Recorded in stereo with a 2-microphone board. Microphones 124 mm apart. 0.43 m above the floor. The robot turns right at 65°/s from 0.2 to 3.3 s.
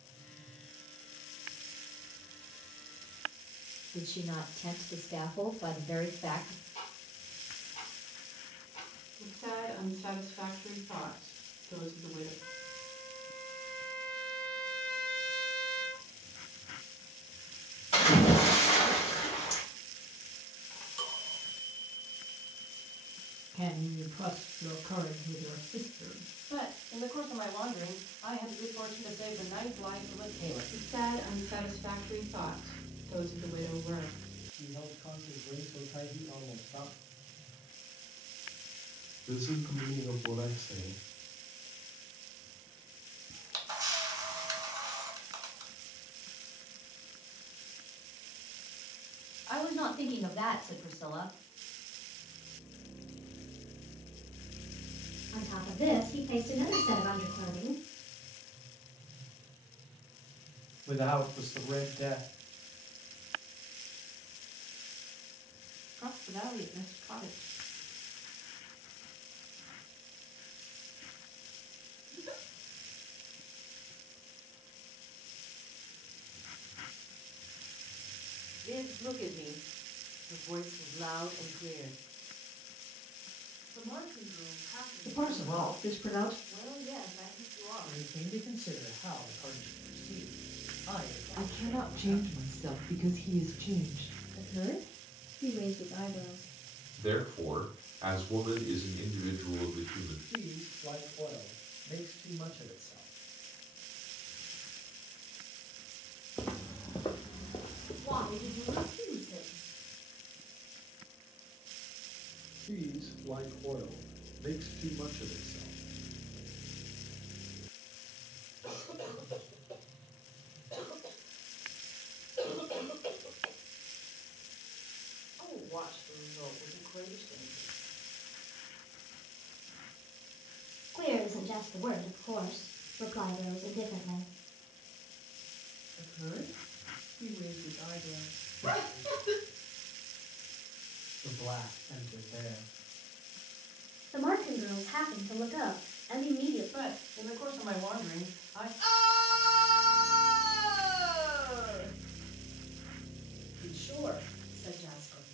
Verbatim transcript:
Did she not tempt the scaffold by the very fact? The sad, unsatisfactory thoughts, those of the widow. Can you trust your courage with your sisters? But, in the course of my wandering, I had the good fortune to save the knight's life to a tailor. The sad, unsatisfactory thoughts, those of the widow were. She held contemplate so tight he almost stopped. This is the meaning of what I say. I was not thinking of that, said Priscilla. On top of this, he placed another set of underclothing. Without was the Red Death. Across the valley at Nest Cottage. Vince, look at me. Her voice was loud and clear. The marketing room happened. The Parsifal is pronounced. Well, yes, I think you are. We came to consider how the party should proceed. I, I cannot change myself because he is changed. Occurred? He raised his eyebrows. Therefore, as woman is an individual of the human. Cheese, like oil, makes too much of itself. Why did you refuse him? Cheese, like oil, makes too much of itself. I will watch the result with the greatest interest. Queer isn't just the word, of course, replied Rose indifferently. Occurred? He raised his eyebrows. The black entered there. The Martin girls happened to look up, and immediately. But in the course of my wandering, I. Ah! Be sure, said Jasper.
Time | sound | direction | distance
3.9 | a woman speaking | 30° left (ahead or behind) | 1.6 m
6.8 | ticking | 70° left (ahead or behind) | 0.6 m
9.2 | a woman speaking | 15° left (ahead or behind) | 1.5 m
12.4 | a trumpet | 5° left (ahead or behind) | 0.5 m
17.9 | a splash | 55° left (ahead or behind) | 1.7 m
20.7 | a chime | 5° left (ahead or behind) | 0.6 m
23.5 | a woman speaking | 45° right (ahead or behind) | 1.1 m
26.5 | a man speaking | 55° left (ahead or behind) | 1.7 m
30.7 | a woman speaking | 35° right (ahead or behind) | 1.0 m
34.5 | a man speaking | 45° left (ahead or behind) | 2.0 m
39.3 | a man speaking | 20° left (ahead or behind) | 1.5 m
43.3 | a camera shutter | 30° right (ahead or behind) | 0.7 m
49.5 | a woman speaking | 50° left (ahead or behind) | 1.3 m
55.3 | a woman speaking | 55° left (ahead or behind) | 1.7 m
56.7 | a bell | 35° left (ahead or behind) | 1.1 m
60.9 | a man speaking | 40° left (ahead or behind) | 1.6 m
66.0 | a woman speaking | 20° right (ahead or behind) | 0.7 m
72.1 | a giggle | 25° right (ahead or behind) | 1.3 m
78.6 | a woman speaking | 35° right (ahead or behind) | 1.3 m
83.8 | a woman speaking | 5° left (ahead or behind) | 1.4 m
85.0 | a man speaking | 35° left (ahead or behind) | 1.0 m
86.5 | a woman speaking | 10° left (ahead or behind) | 1.5 m
87.8 | a man speaking | 25° left (ahead or behind) | 0.8 m
91.4 | a woman speaking | 20° right (ahead or behind) | 0.7 m
94.3 | a woman speaking | 65° left (ahead or behind) | 1.6 m
97.0 | a man speaking | 30° right (ahead or behind) | 1.0 m
100.3 | a man speaking | 60° left (ahead or behind) | 1.9 m
106.4 | footsteps | 5° left (ahead or behind) | 0.6 m
108.0 | a woman speaking | 40° left (ahead or behind) | 1.0 m
112.7 | a man speaking | centre (ahead or behind) | 0.8 m
118.6 | a cough | 20° left (ahead or behind) | 1.3 m
125.4 | a woman speaking | 50° left (ahead or behind) | 1.3 m
130.9 | a woman speaking | 55° left (ahead or behind) | 1.6 m
136.0 | a woman speaking | 40° left (ahead or behind) | 1.1 m
138.6 | laughter | 50° left (ahead or behind) | 1.8 m
141.2 | a man speaking | 35° left (ahead or behind) | 1.0 m
144.1 | a woman speaking | 10° left (ahead or behind) | 1.2 m
146.7 | a man speaking | 5° right (ahead or behind) | 1.5 m
148.8 | a scream | 50° left (ahead or behind) | 1.9 m
153.6 | a woman speaking | centre (ahead or behind) | 1.4 m